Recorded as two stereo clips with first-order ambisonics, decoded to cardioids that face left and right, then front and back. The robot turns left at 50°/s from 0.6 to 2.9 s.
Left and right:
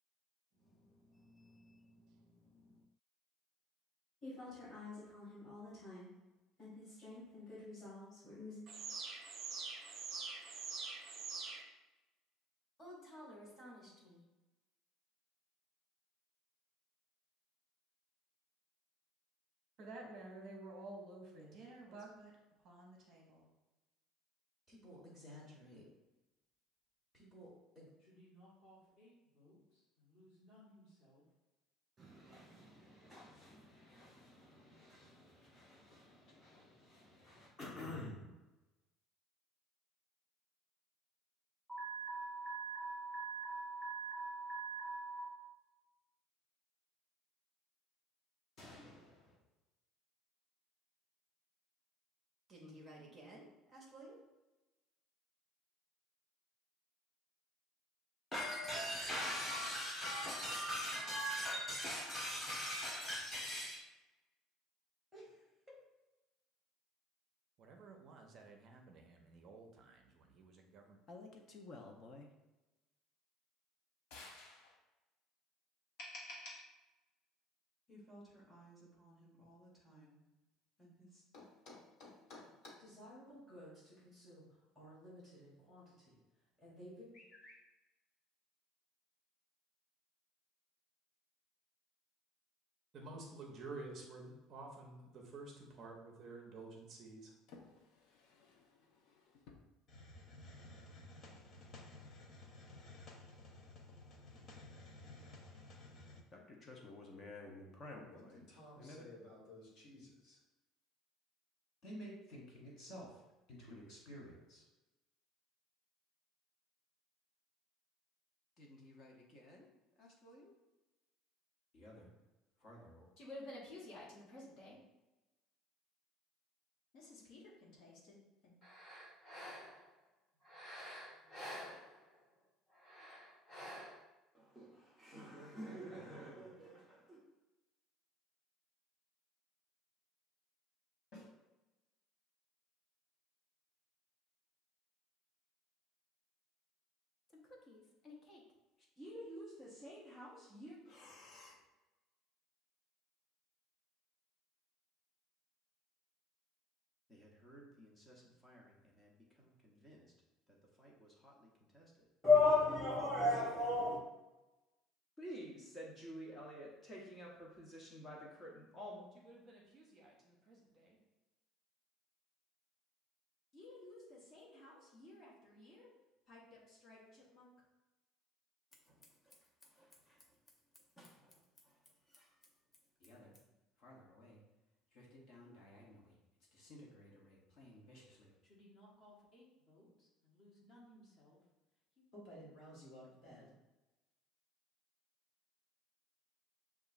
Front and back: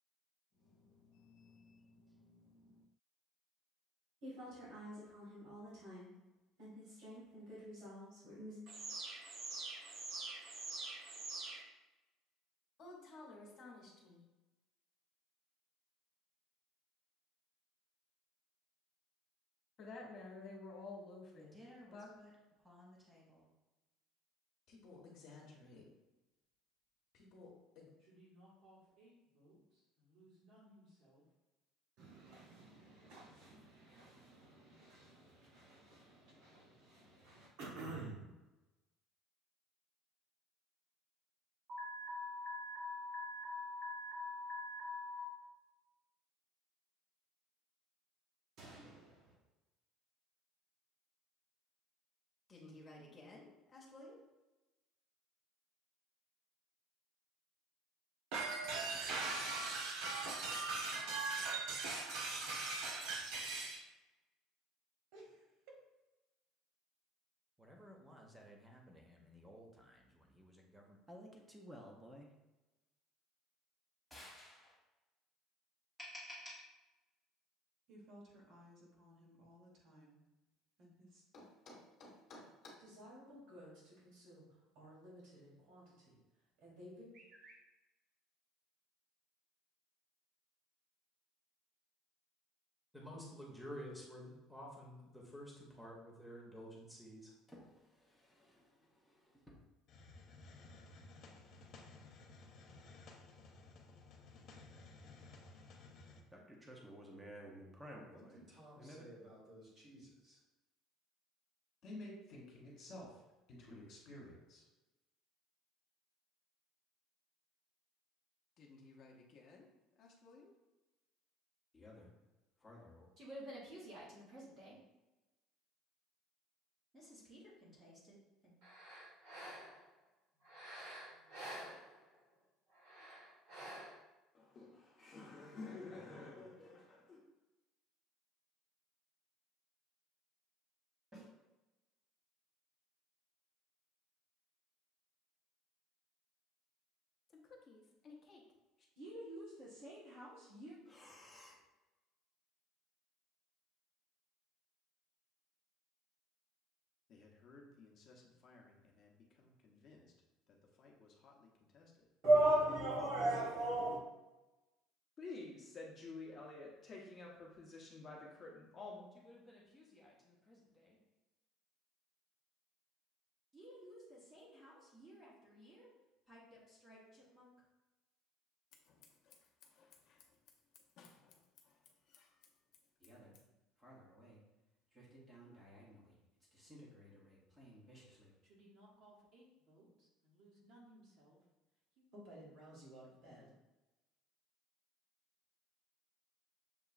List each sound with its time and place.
4.2 s a woman speaking: 165° left, 1.9 m
8.7 s an alarm: 140° right, 0.6 m
12.8 s a woman speaking: 35° left, 1.3 m
19.8 s a woman speaking: 45° right, 0.9 m
21.4 s a woman speaking: 105° right, 0.8 m
24.7 s a woman speaking: 10° left, 1.0 m
28.0 s a woman speaking: 150° left, 1.4 m
32.0 s footsteps: 160° right, 1.2 m; by 37.5 s 155° left, 4 m
37.6 s throat clearing: 155° left, 1.0 m
41.7 s an alarm: 175° left, 2 m
48.6 s a gunshot: 145° left, 1.0 m
52.5 s a woman speaking: 55° right, 0.8 m
58.3 s breaking glass: 170° left, 0.8 m
65.1 s laughter: 175° right, 1.1 m
67.6 s a man speaking: 105° right, 0.5 m
71.1 s a man speaking: 100° left, 0.5 m
74.1 s a gunshot: 90° left, 1.1 m
76.0 s tapping: 90° left, 1.1 m
77.9 s a woman speaking: 175° left, 1.1 m
81.3 s a thud: 55° left, 1.3 m
82.8 s a woman speaking: 165° left, 2.5 m
87.1 s a bird: 135° left, 0.9 m
92.9 s a man speaking: 90° right, 0.7 m
97.5 s a drawer: 90° left, 0.6 m
99.9 s a hiss: 40° left, 0.6 m
106.3 s a man speaking: 105° left, 0.5 m
108.1 s a man speaking: 120° left, 1.7 m
111.8 s a man speaking: 45° left, 1.8 m
118.6 s a woman speaking: 40° left, 0.8 m
121.7 s a man speaking: 75° left, 1.2 m
123.2 s a woman speaking: 125° left, 1.5 m
126.9 s a woman speaking: 105° left, 1.4 m
128.6 s breathing: 155° left, 1.8 m
134.3 s laughter: 10° left, 1.0 m
141.1 s a snare drum: 105° left, 1.9 m
147.3 s a woman speaking: 40° left, 0.7 m
149.0 s a woman speaking: straight behind, 2 m
150.8 s breathing: 85° left, 0.5 m
157.1 s a man speaking: 10° left, 0.7 m
162.2 s a shout: 170° left, 1.6 m
165.2 s a woman speaking: 35° left, 0.9 m
169.1 s a woman speaking: 90° right, 0.9 m
173.5 s a woman speaking: 110° left, 0.9 m
178.7 s scissors: 15° left, 0.6 m
183.0 s a man speaking: 100° left, 1.2 m
188.4 s a woman speaking: 140° left, 1.3 m
192.1 s a man speaking: 135° left, 2 m